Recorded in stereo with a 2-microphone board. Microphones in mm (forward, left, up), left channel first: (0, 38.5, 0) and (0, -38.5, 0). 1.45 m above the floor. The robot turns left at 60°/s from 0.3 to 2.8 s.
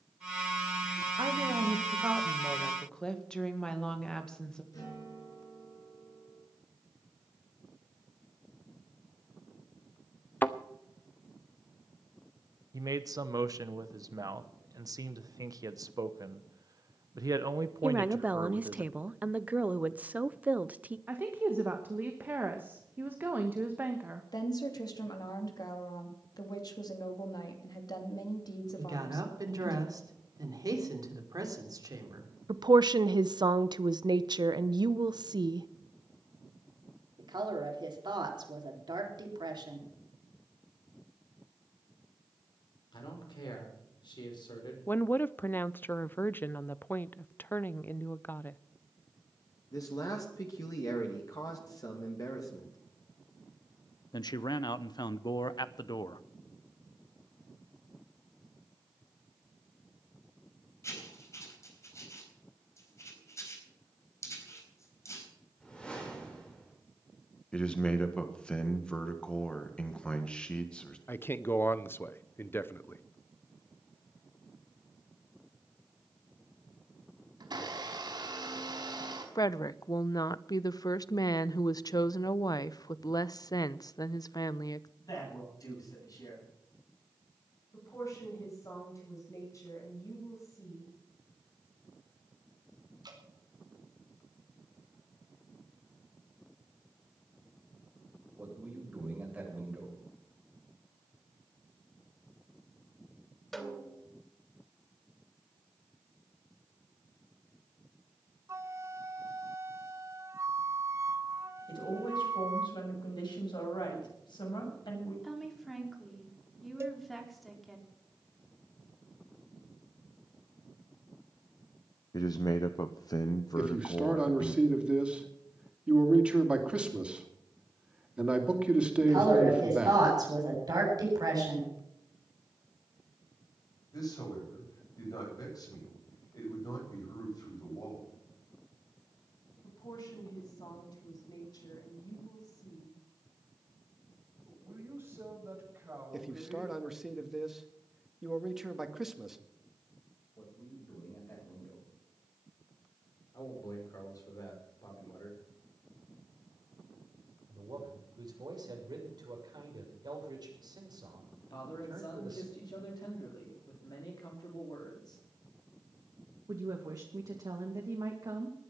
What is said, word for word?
I may I had forgotten Lord Applecliff during my long absence of He made some motion with his mouth, and seemed to think he had spoken, but he had only He pointed rang a to bell her on with his his table, and the girl who had so filled tea. I think he is about to leave Paris. He was going to his banker. Then Sir Tristram unarmed Galeron, the which was a noble knight, and had done many deeds of He got arms. up and dressed, and hastened to the presence chamber. Proportion his song to his nature, and you will see. The color of his thoughts was a dark depression. I don't care, she asserted. One would have pronounced her a virgin on the point of turning into a goddess. This last peculiarity caused some embarrassment. Then she ran out and found Gore at the door. It is made up of thin, vertical, or inclined sheets. Or... I can't go on this way indefinitely. Frederick will not be the first man who has chosen a wife with less sense than his family. That will do, said the sheriff. Proportion his song to his nature, and you will see. What were you doing at that window? It always forms when the conditions are right. Summer and winter. Tell me frankly, you were vexed at getting. It is made up of thin, vertical... If you start on receipt of this, you will reach here by Christmas. And I book you to stay the color of his thoughts was a dark depression. This, however, did not vex me. It would not be heard through the wall. Proportion his song to his nature, and you will see. Will you sell that cow? If you start on receipt of this, you will reach her by Christmas. What were you doing at that window? I won't blame Carlos for that, Poppy muttered. The woman, whose voice had risen to a kind of eldritch sing-song. Father and son kissed each other tenderly, with many comfortable words. Would you have wished me to tell him that he might come?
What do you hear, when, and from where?
1.2 s a woman speaking: 95° right, 1.9 m; by 4.6 s 170° left, 1.9 m
4.7 s a guitar: 55° left (ahead or behind), 8.5 m
10.4 s a thud: 25° left (ahead or behind), 0.9 m
12.7 s a man speaking: 55° right (ahead or behind), 1.0 m
17.8 s a woman speaking: 20° right (ahead or behind), 0.7 m
21.1 s a woman speaking: 25° right (ahead or behind), 1.3 m
24.3 s a woman speaking: 60° left (ahead or behind), 3 m
28.8 s a woman speaking: 55° right (ahead or behind), 3.5 m
32.5 s a woman speaking: 70° right (ahead or behind), 0.8 m
37.2 s a woman speaking: 80° right, 4 m
42.9 s a man speaking: 80° left, 5.5 m
44.9 s a woman speaking: 25° left (ahead or behind), 0.5 m
49.7 s a man speaking: 50° left (ahead or behind), 2.5 m
54.1 s a man speaking: 65° left (ahead or behind), 0.7 m
60.8 s writing: 40° left (ahead or behind), 4.5 m
65.6 s a whoosh: 15° left (ahead or behind), 5.5 m
67.5 s a man speaking: 15° left (ahead or behind), 1.6 m
71.1 s a man speaking: 30° left (ahead or behind), 0.7 m
77.4 s a blender: 70° right (ahead or behind), 5 m
79.3 s a woman speaking: 55° left (ahead or behind), 0.6 m
85.0 s a man speaking: 55° left (ahead or behind), 9 m
87.7 s a woman speaking: 45° left (ahead or behind), 8 m
93.0 s dripping: 70° right (ahead or behind), 5 m
98.4 s a man speaking: 20° right (ahead or behind), 8.5 m
103.5 s a snare drum: 5° left (ahead or behind), 3.5 m
108.5 s a flute: 40° right (ahead or behind), 0.9 m
111.7 s a woman speaking: 80° left, 7 m
115.2 s a woman speaking: centre (ahead or behind), 4 m
116.8 s a cowbell: 35° right (ahead or behind), 1.0 m
122.1 s a man speaking: 60° left (ahead or behind), 0.9 m
123.6 s a man speaking: 15° right (ahead or behind), 3 m
129.0 s a woman speaking: 60° right (ahead or behind), 8 m
133.9 s a man speaking: 60° left (ahead or behind), 10 m
139.6 s a woman speaking: 65° left (ahead or behind), 8.5 m
144.4 s a man speaking: 30° right (ahead or behind), 9 m
146.1 s a man speaking: 5° right (ahead or behind), 2.0 m
150.3 s a man speaking: 35° left (ahead or behind), 7.5 m
153.3 s a man speaking: 50° left (ahead or behind), 5.5 m
157.5 s a man speaking: 65° right (ahead or behind), 6.5 m
161.5 s a man speaking: 65° left (ahead or behind), 4.5 m
166.5 s a woman speaking: 60° right (ahead or behind), 2.0 m